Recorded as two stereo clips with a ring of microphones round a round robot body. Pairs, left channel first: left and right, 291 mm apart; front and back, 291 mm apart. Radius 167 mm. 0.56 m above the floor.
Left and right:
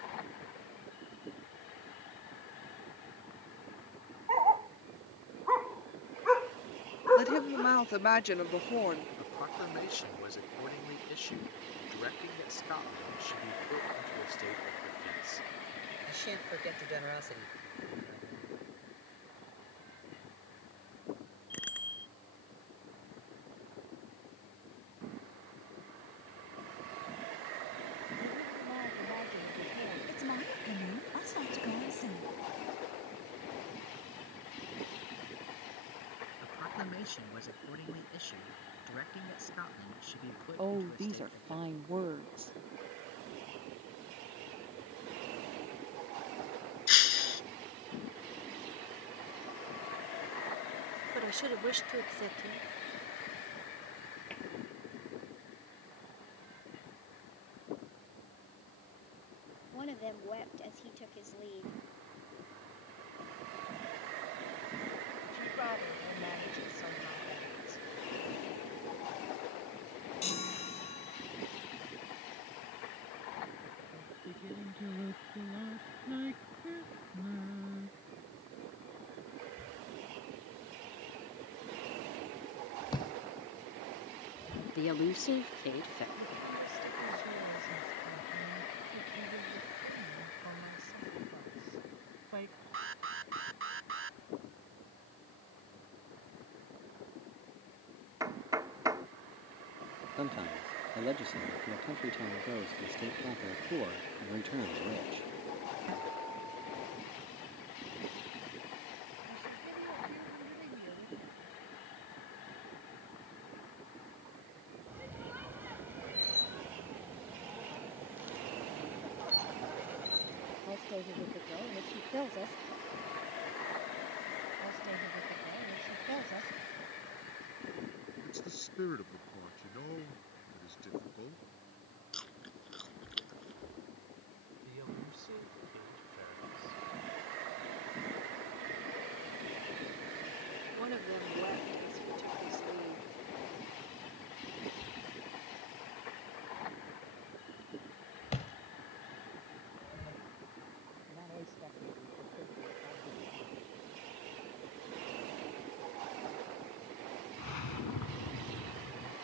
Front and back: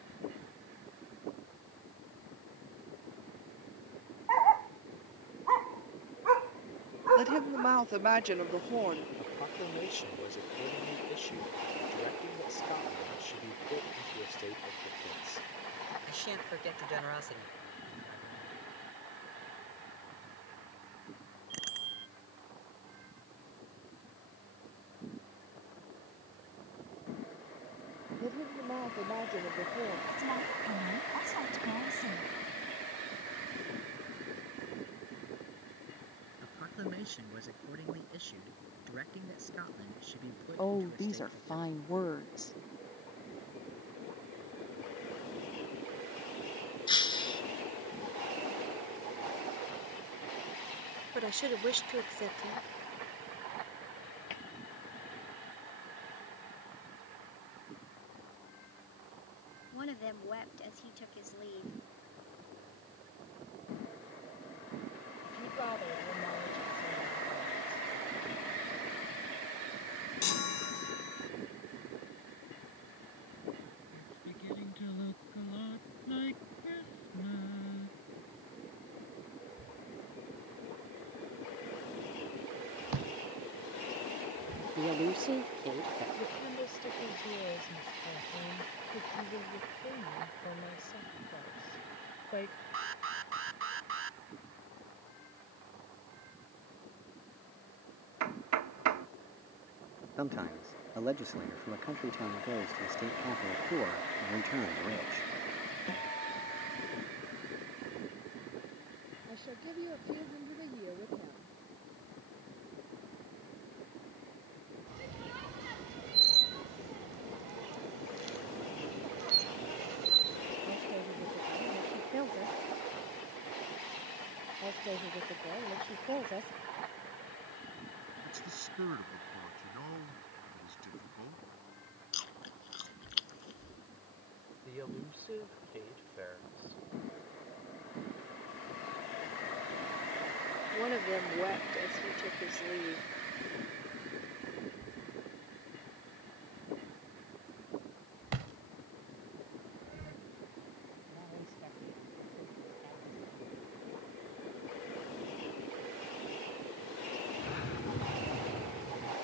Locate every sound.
4.3 s a dog barking: 160° right; by 7.8 s 165° left
7.2 s a woman speaking: 130° left
9.2 s a man speaking: 65° left
16.1 s a man speaking: 145° right
21.5 s a bicycle bell: 175° left
28.2 s a woman speaking: 100° right
30.1 s a woman speaking: 145° left
36.4 s a man speaking: 120° left
40.6 s a woman speaking: 55° right
46.9 s breaking glass: 75° left
51.1 s a woman speaking: 130° right
54.3 s a cupboard door: 5° left
59.7 s a woman speaking: 25° left
65.2 s a woman speaking: 75° left
70.2 s a chime: 20° left
73.9 s singing: 5° right
79.6 s a thud: 165° left
84.8 s a woman speaking: 110° left
86.2 s a woman speaking: 60° right
92.7 s an alarm: 135° right
98.2 s knocking: 170° right
100.2 s a man speaking: 115° right
105.9 s a guitar: 70° right
109.3 s a woman speaking: 105° right
114.9 s a squeak: 175° right
120.7 s a woman speaking: 165° right
124.6 s a woman speaking: 105° right
128.2 s a man speaking: 145° left
132.1 s chewing: straight ahead
134.7 s a woman speaking: 95° right
140.7 s a woman speaking: 95° right
144.8 s a thud: 160° left
151.1 s a man speaking: 170° right
157.4 s a whoosh: 60° left